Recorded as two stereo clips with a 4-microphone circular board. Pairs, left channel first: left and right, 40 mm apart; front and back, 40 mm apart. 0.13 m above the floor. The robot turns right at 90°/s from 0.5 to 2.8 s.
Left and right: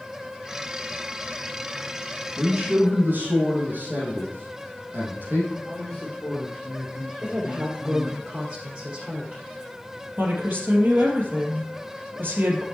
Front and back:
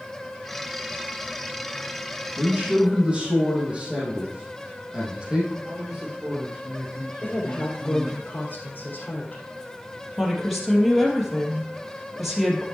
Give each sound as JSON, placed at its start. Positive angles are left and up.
{"t": 2.4, "sound": "a man speaking", "azimuth_deg": -155, "distance_m": 4.5}
{"t": 5.6, "sound": "a man speaking", "azimuth_deg": 160, "distance_m": 4.0}
{"t": 7.2, "sound": "a woman speaking", "azimuth_deg": -55, "distance_m": 3.0}
{"t": 10.2, "sound": "a woman speaking", "azimuth_deg": -100, "distance_m": 3.0}